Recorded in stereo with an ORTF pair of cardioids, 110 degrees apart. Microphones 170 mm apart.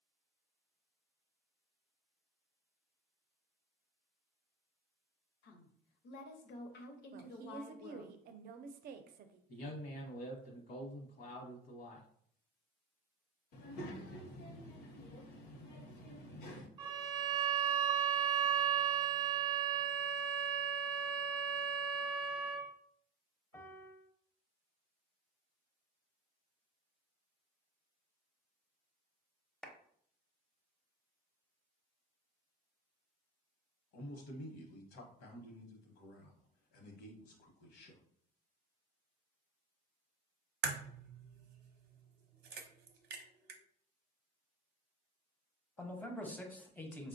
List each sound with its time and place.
5.4 s a woman speaking: 70° left, 0.8 m
7.1 s a woman speaking: 55° right, 0.5 m
9.5 s a man speaking: 65° left, 0.9 m
13.5 s a child speaking: 70° left, 0.8 m
16.8 s a violin: 35° right, 0.8 m
23.5 s a piano: 15° left, 0.6 m
29.6 s a clap: 5° left, 0.6 m
33.9 s a man speaking: 65° left, 0.9 m
40.6 s a crack: 65° right, 0.6 m
45.8 s a man speaking: 10° left, 0.7 m